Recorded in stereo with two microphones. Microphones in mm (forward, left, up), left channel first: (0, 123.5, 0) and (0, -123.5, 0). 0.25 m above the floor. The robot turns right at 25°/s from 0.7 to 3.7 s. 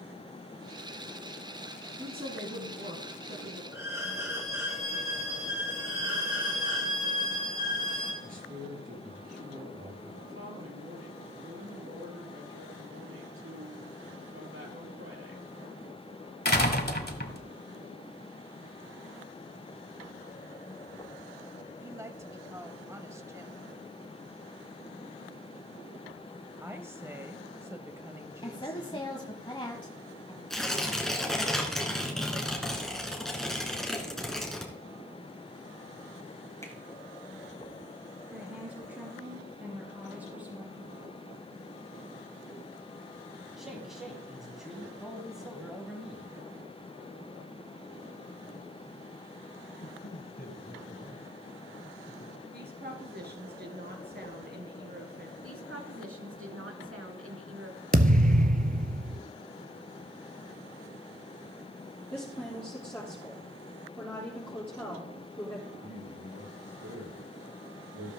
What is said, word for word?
Who said they wouldn't work? I say, said the cunning Jason. And so the sails were cut out. Their hands were trembling and their eyes were smoking. Shake, shake, easy tree, gold and silver over me. These propositions did not sound in the ear of Pharaoh. These propositions did not sound in the ear of This plan was successful, for not even Clotel, who had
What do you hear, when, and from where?
2.0 s a woman speaking: 155° right, 2 m; by 3.6 s 115° right, 2 m
3.7 s a violin: 10° right (ahead or behind), 6 m
5.8 s a violin: 20° right (ahead or behind), 6.5 m
8.2 s a man speaking: 35° right (ahead or behind), 4.5 m
10.2 s a woman speaking: 60° right (ahead or behind), 5 m
16.4 s a door slam: 40° left (ahead or behind), 1.3 m
21.8 s a woman speaking: 10° right (ahead or behind), 1.0 m
26.6 s a woman speaking: 10° right (ahead or behind), 0.9 m
28.4 s a woman speaking: 20° left (ahead or behind), 1.2 m
30.5 s tearing paper: centre (ahead or behind), 2.5 m
36.6 s a finger snap: 10° left (ahead or behind), 3.5 m
38.3 s a woman speaking: 5° right (ahead or behind), 3 m
43.6 s a man speaking: centre (ahead or behind), 1.9 m
49.8 s a man speaking: 40° left (ahead or behind), 1.8 m
52.5 s a woman speaking: 40° right (ahead or behind), 3.5 m
55.4 s a woman speaking: 65° right (ahead or behind), 3 m
57.9 s a thud: 35° right (ahead or behind), 0.7 m
62.1 s a woman speaking: 10° left (ahead or behind), 4.5 m
65.7 s a man speaking: 70° right (ahead or behind), 8 m